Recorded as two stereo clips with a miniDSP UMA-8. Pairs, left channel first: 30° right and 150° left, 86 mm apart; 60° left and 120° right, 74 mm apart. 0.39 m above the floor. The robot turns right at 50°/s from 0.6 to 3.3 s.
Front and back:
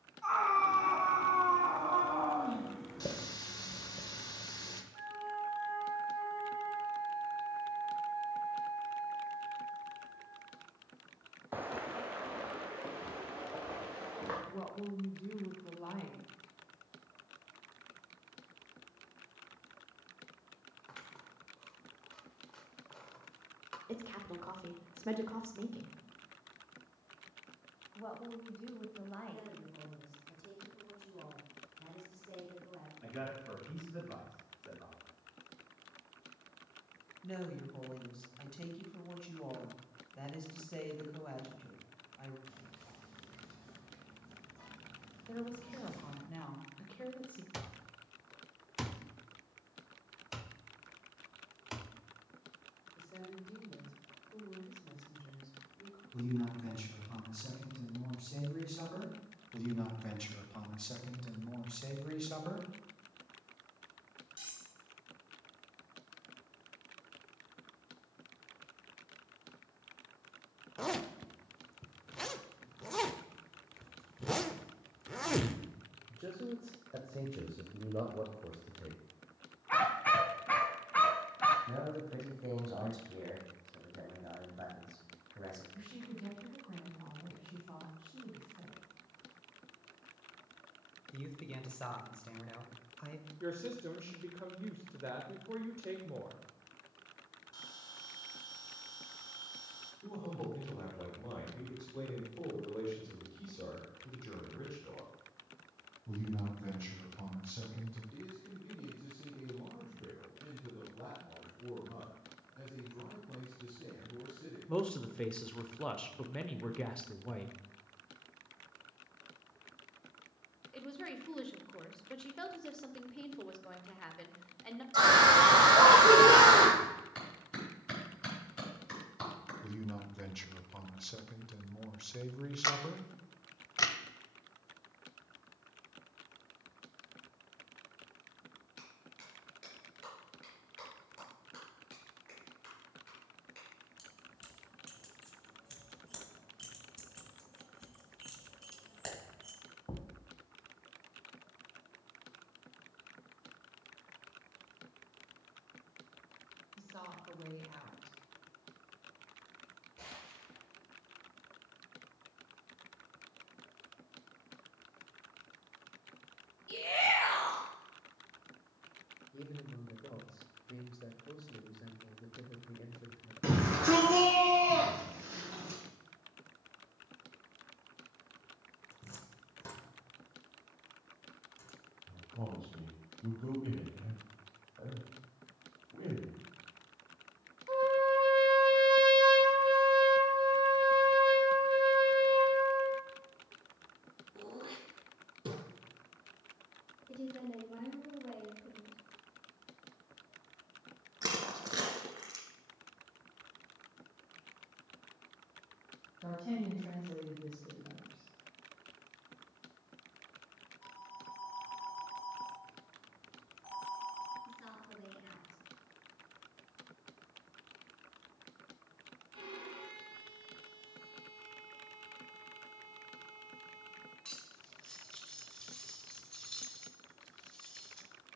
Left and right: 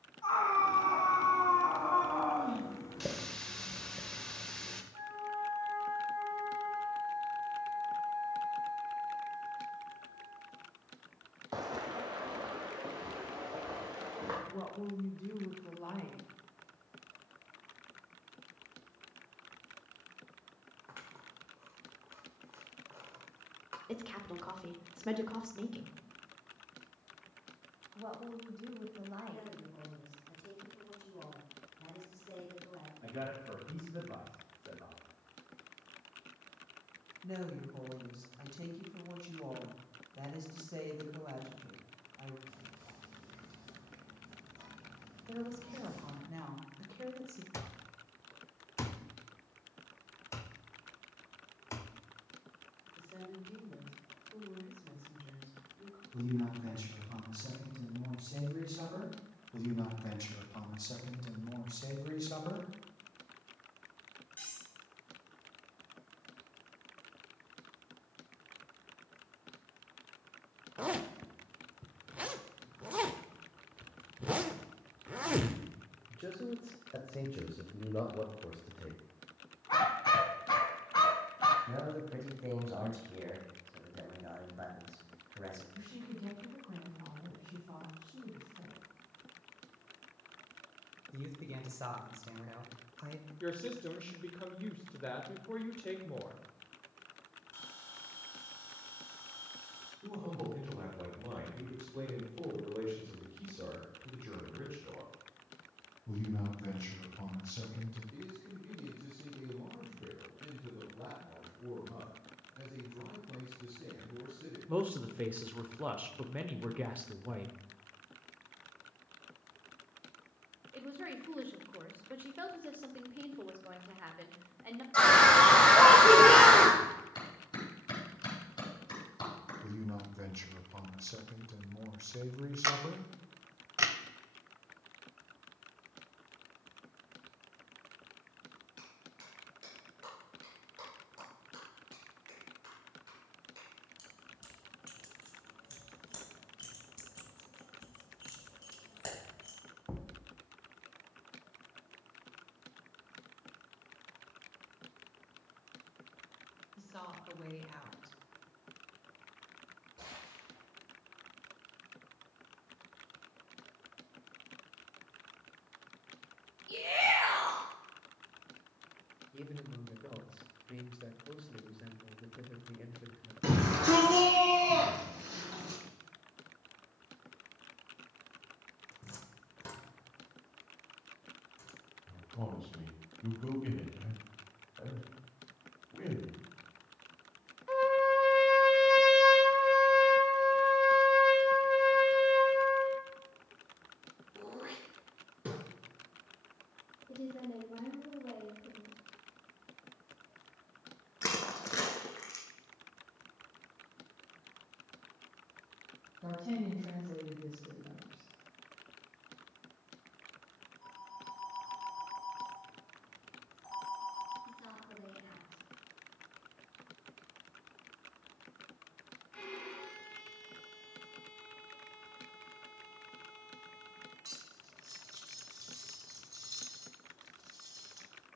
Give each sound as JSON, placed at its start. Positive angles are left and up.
{"t": 0.2, "sound": "a scream", "azimuth_deg": 60, "distance_m": 3.0}
{"t": 3.0, "sound": "a running tap", "azimuth_deg": -35, "distance_m": 0.9}
{"t": 4.9, "sound": "a flute", "azimuth_deg": -145, "distance_m": 5.5}
{"t": 11.5, "sound": "footsteps", "azimuth_deg": -145, "distance_m": 0.7}
{"t": 14.5, "sound": "a woman speaking", "azimuth_deg": 20, "distance_m": 1.3}
{"t": 20.9, "sound": "scissors", "azimuth_deg": -110, "distance_m": 0.9}
{"t": 23.9, "sound": "a woman speaking", "azimuth_deg": 170, "distance_m": 1.1}
{"t": 27.9, "sound": "a woman speaking", "azimuth_deg": -95, "distance_m": 1.5}
{"t": 29.3, "sound": "a woman speaking", "azimuth_deg": 95, "distance_m": 4.5}
{"t": 33.0, "sound": "a man speaking", "azimuth_deg": -130, "distance_m": 5.5}
{"t": 37.2, "sound": "a woman speaking", "azimuth_deg": -110, "distance_m": 2.0}
{"t": 42.5, "sound": "whispering", "azimuth_deg": -110, "distance_m": 5.5}
{"t": 45.2, "sound": "a woman speaking", "azimuth_deg": -95, "distance_m": 1.7}
{"t": 47.5, "sound": "an alarm clock", "azimuth_deg": 65, "distance_m": 0.6}
{"t": 53.0, "sound": "a woman speaking", "azimuth_deg": -70, "distance_m": 1.9}
{"t": 56.1, "sound": "a man speaking", "azimuth_deg": -115, "distance_m": 5.0}
{"t": 59.5, "sound": "a man speaking", "azimuth_deg": 50, "distance_m": 1.8}
{"t": 64.4, "sound": "cutlery clinking", "azimuth_deg": 125, "distance_m": 3.0}
{"t": 70.8, "sound": "a zipper", "azimuth_deg": -105, "distance_m": 0.6}
{"t": 76.1, "sound": "a man speaking", "azimuth_deg": 110, "distance_m": 1.1}
{"t": 79.7, "sound": "a dog barking", "azimuth_deg": 40, "distance_m": 0.8}
{"t": 81.7, "sound": "a man speaking", "azimuth_deg": -170, "distance_m": 2.0}
{"t": 85.8, "sound": "a woman speaking", "azimuth_deg": -135, "distance_m": 3.5}
{"t": 91.1, "sound": "a man speaking", "azimuth_deg": -105, "distance_m": 1.4}
{"t": 93.4, "sound": "a woman speaking", "azimuth_deg": 120, "distance_m": 0.9}
{"t": 97.5, "sound": "a bell", "azimuth_deg": 10, "distance_m": 1.6}
{"t": 100.0, "sound": "a man speaking", "azimuth_deg": -85, "distance_m": 2.0}
{"t": 106.1, "sound": "a man speaking", "azimuth_deg": 95, "distance_m": 2.5}
{"t": 108.1, "sound": "a man speaking", "azimuth_deg": -150, "distance_m": 3.0}
{"t": 114.7, "sound": "a man speaking", "azimuth_deg": -95, "distance_m": 0.8}
{"t": 120.7, "sound": "a woman speaking", "azimuth_deg": -105, "distance_m": 1.0}
{"t": 124.9, "sound": "a scream", "azimuth_deg": 130, "distance_m": 2.5}
{"t": 127.2, "sound": "a clap", "azimuth_deg": 50, "distance_m": 5.0}
{"t": 129.6, "sound": "a man speaking", "azimuth_deg": -125, "distance_m": 1.1}
{"t": 132.6, "sound": "a camera shutter", "azimuth_deg": -75, "distance_m": 0.6}
{"t": 138.8, "sound": "a clap", "azimuth_deg": -110, "distance_m": 5.0}
{"t": 144.0, "sound": "keys jangling", "azimuth_deg": 55, "distance_m": 2.0}
{"t": 149.9, "sound": "a thud", "azimuth_deg": -50, "distance_m": 0.7}
{"t": 156.8, "sound": "a woman speaking", "azimuth_deg": 155, "distance_m": 1.6}
{"t": 160.0, "sound": "a gunshot", "azimuth_deg": -110, "distance_m": 5.0}
{"t": 166.7, "sound": "a shout", "azimuth_deg": -85, "distance_m": 1.8}
{"t": 169.3, "sound": "a man speaking", "azimuth_deg": -50, "distance_m": 1.2}
{"t": 173.4, "sound": "a shout", "azimuth_deg": -150, "distance_m": 5.0}
{"t": 178.9, "sound": "a cupboard door", "azimuth_deg": 20, "distance_m": 0.9}
{"t": 182.1, "sound": "a man speaking", "azimuth_deg": 140, "distance_m": 1.7}
{"t": 187.7, "sound": "a trumpet", "azimuth_deg": 160, "distance_m": 0.8}
{"t": 194.3, "sound": "throat clearing", "azimuth_deg": 170, "distance_m": 1.6}
{"t": 197.1, "sound": "a woman speaking", "azimuth_deg": 45, "distance_m": 3.5}
{"t": 201.2, "sound": "crushing", "azimuth_deg": 105, "distance_m": 1.3}
{"t": 206.2, "sound": "a woman speaking", "azimuth_deg": -115, "distance_m": 2.5}
{"t": 210.8, "sound": "a phone ringing", "azimuth_deg": 45, "distance_m": 4.0}
{"t": 214.4, "sound": "a woman speaking", "azimuth_deg": 70, "distance_m": 5.0}
{"t": 219.3, "sound": "a violin", "azimuth_deg": 130, "distance_m": 2.5}
{"t": 224.2, "sound": "cutlery clinking", "azimuth_deg": -110, "distance_m": 0.9}